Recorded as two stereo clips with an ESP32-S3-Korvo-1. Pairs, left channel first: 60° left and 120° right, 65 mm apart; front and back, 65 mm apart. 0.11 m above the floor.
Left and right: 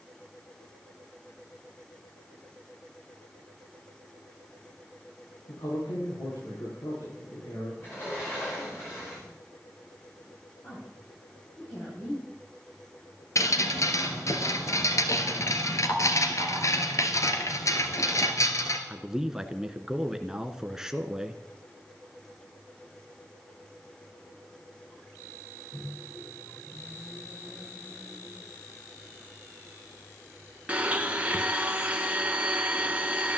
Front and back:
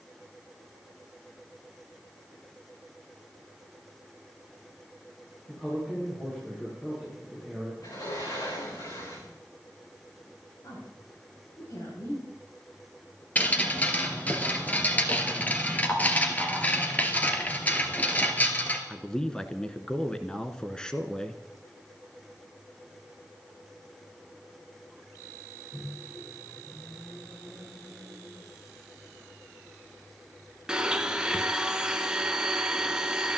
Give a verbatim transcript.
Collocated horse with your throat, Eric. Oh, you can't read. I believe I can make a go of it now for a short way.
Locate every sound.
5.5 s a man speaking: 65° left, 6.5 m
7.8 s a sliding door: 5° left, 8 m
10.6 s a woman speaking: 15° left, 7.5 m
13.3 s dripping: 55° left, 1.6 m
18.9 s a man speaking: 55° right, 1.1 m
25.7 s a microwave: 55° left, 7.5 m
30.7 s a blender: 125° right, 1.3 m